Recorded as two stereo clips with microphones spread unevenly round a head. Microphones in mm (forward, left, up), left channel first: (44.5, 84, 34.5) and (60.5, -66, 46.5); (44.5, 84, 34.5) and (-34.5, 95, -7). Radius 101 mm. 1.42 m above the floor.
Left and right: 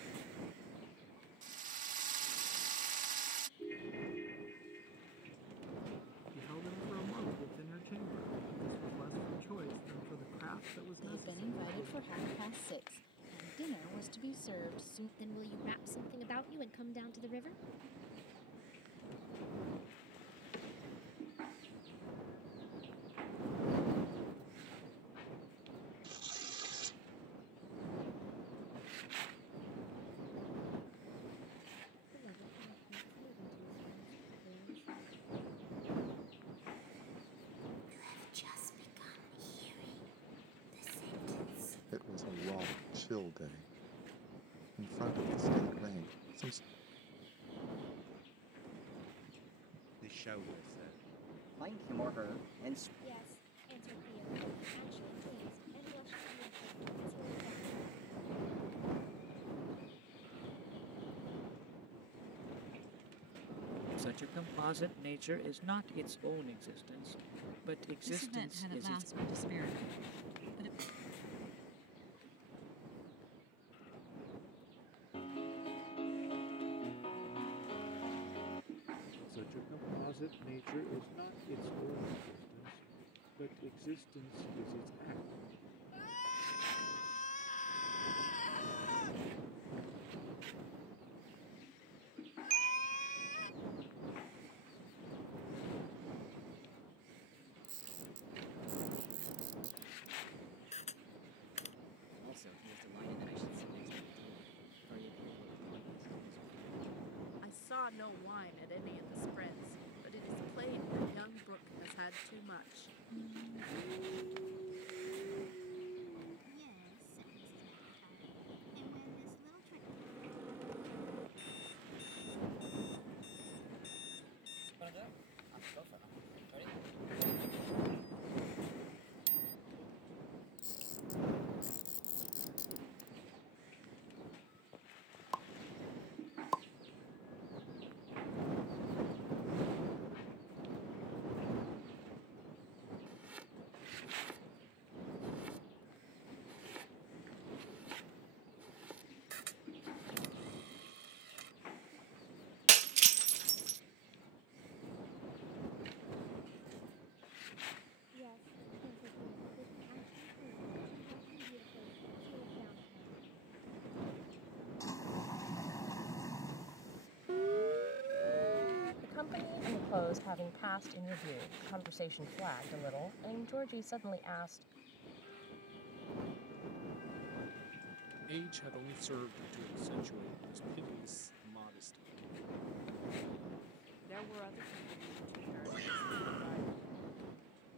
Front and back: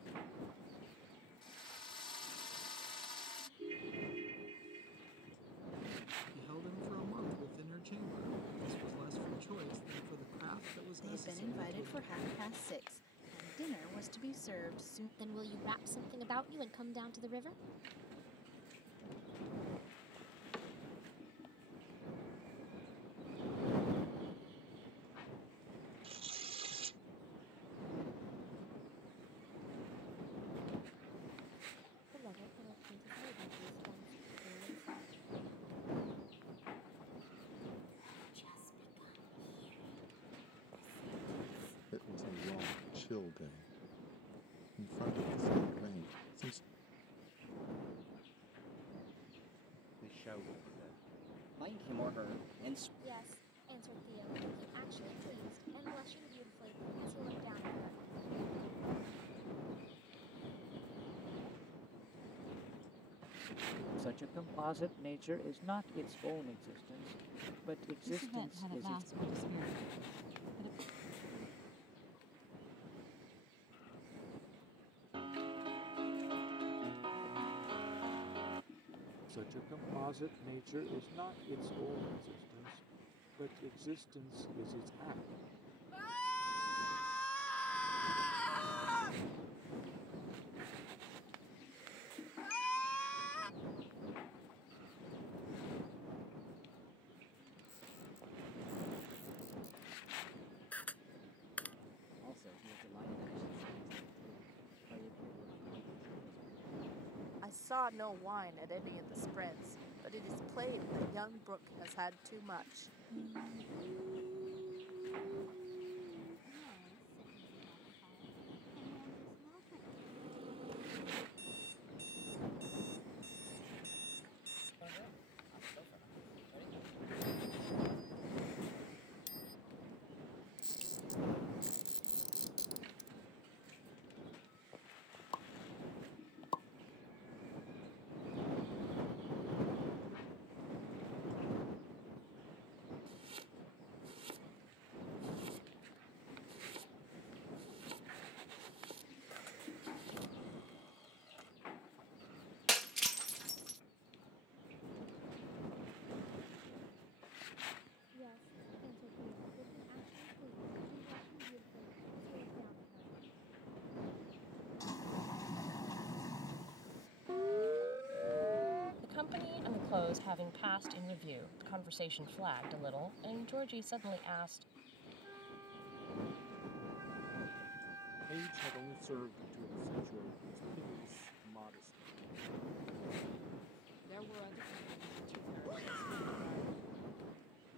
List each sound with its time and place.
1.4 s a drill: 50° right
3.6 s a ringtone: straight behind
6.3 s a man speaking: 175° left
11.0 s a woman speaking: 35° left
15.2 s a woman speaking: 145° left
20.5 s a cupboard door: 60° left
26.0 s tearing paper: 150° right
32.1 s a woman speaking: 135° left
37.9 s whispering: 70° right
41.9 s a man speaking: 20° right
50.0 s a man speaking: 70° right
51.6 s a man speaking: 160° right
53.0 s a woman speaking: 155° left
64.0 s a man speaking: 100° right
68.1 s a woman speaking: 120° right
70.8 s a snare drum: 125° right
75.1 s a piano: 160° left
79.3 s a man speaking: 135° left
85.9 s a shout: 60° left
92.5 s a chime: 45° right
97.6 s a camera shutter: 60° right
100.7 s a camera shutter: 55° left
102.2 s a man speaking: 100° right
107.4 s a woman speaking: 120° left
113.1 s singing: 155° left
116.5 s a woman speaking: 100° right
119.9 s a microwave: 160° right
121.4 s an alarm clock: 110° left
124.8 s a bicycle bell: 30° right
130.6 s a camera shutter: 70° left
135.3 s a pop: 10° left
143.1 s chopping: 165° right
149.3 s a camera shutter: 80° right
152.7 s breaking glass: 70° right
158.1 s a woman speaking: 150° right
164.8 s a sliding door: 25° left
167.3 s a siren: 135° right; by 168.9 s 110° right
169.0 s a woman speaking: 170° left
175.2 s a flute: 135° left
178.3 s a man speaking: 105° right
184.1 s a woman speaking: 20° left
185.7 s a shout: 90° right